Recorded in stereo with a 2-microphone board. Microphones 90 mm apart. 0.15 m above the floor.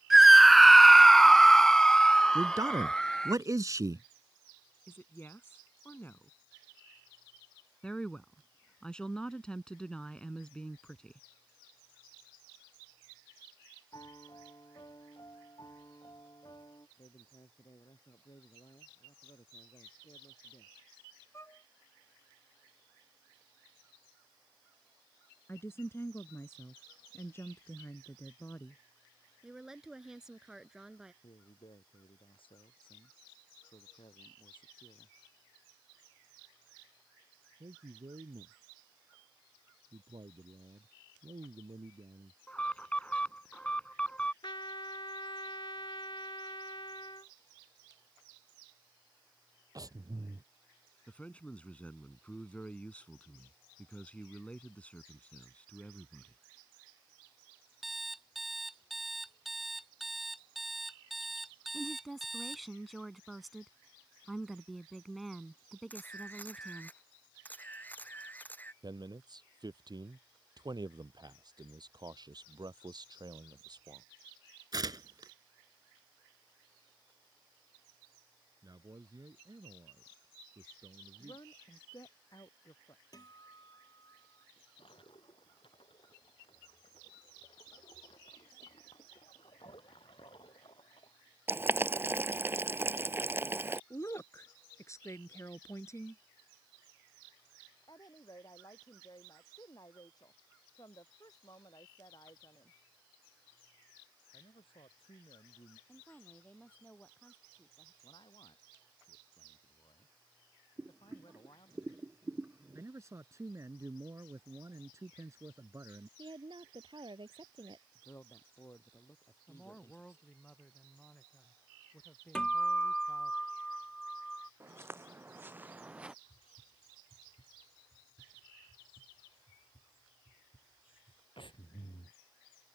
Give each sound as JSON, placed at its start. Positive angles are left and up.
{"t": 0.1, "sound": "a scream", "side_deg": 0}
{"t": 2.4, "sound": "a man speaking", "side_deg": -40}
{"t": 4.9, "sound": "a woman speaking", "side_deg": 25}
{"t": 7.8, "sound": "a woman speaking", "side_deg": 10}
{"t": 13.9, "sound": "a piano", "side_deg": 45}
{"t": 17.0, "sound": "a man speaking", "side_deg": 55}
{"t": 21.3, "sound": "a violin", "side_deg": 30}
{"t": 25.5, "sound": "a woman speaking", "side_deg": 25}
{"t": 29.4, "sound": "a woman speaking", "side_deg": -5}
{"t": 31.2, "sound": "a man speaking", "side_deg": 70}
{"t": 37.6, "sound": "a man speaking", "side_deg": -65}
{"t": 42.5, "sound": "an alarm", "side_deg": 15}
{"t": 44.4, "sound": "a trumpet", "side_deg": 60}
{"t": 49.8, "sound": "breathing", "side_deg": -45}
{"t": 51.1, "sound": "a man speaking", "side_deg": 15}
{"t": 57.8, "sound": "an alarm clock", "side_deg": 0}
{"t": 61.7, "sound": "a woman speaking", "side_deg": 0}
{"t": 65.9, "sound": "a camera shutter", "side_deg": 20}
{"t": 68.8, "sound": "a man speaking", "side_deg": -50}
{"t": 74.7, "sound": "tearing paper", "side_deg": -50}
{"t": 78.6, "sound": "a man speaking", "side_deg": -45}
{"t": 81.2, "sound": "a woman speaking", "side_deg": 45}
{"t": 83.1, "sound": "a guitar", "side_deg": 45}
{"t": 84.6, "sound": "a toilet flushing", "side_deg": 75}
{"t": 91.5, "sound": "boiling", "side_deg": -25}
{"t": 93.9, "sound": "a woman speaking", "side_deg": 35}
{"t": 97.9, "sound": "a woman speaking", "side_deg": 45}
{"t": 104.3, "sound": "a man speaking", "side_deg": 80}
{"t": 105.9, "sound": "a woman speaking", "side_deg": 15}
{"t": 108.0, "sound": "a man speaking", "side_deg": 60}
{"t": 110.8, "sound": "boiling", "side_deg": -25}
{"t": 112.8, "sound": "a man speaking", "side_deg": -35}
{"t": 116.2, "sound": "a woman speaking", "side_deg": -65}
{"t": 118.0, "sound": "a man speaking", "side_deg": 30}
{"t": 119.5, "sound": "a man speaking", "side_deg": 10}
{"t": 122.3, "sound": "a guitar", "side_deg": 10}
{"t": 124.6, "sound": "footsteps", "side_deg": -30}
{"t": 126.2, "sound": "whispering", "side_deg": 85}
{"t": 131.4, "sound": "breathing", "side_deg": 70}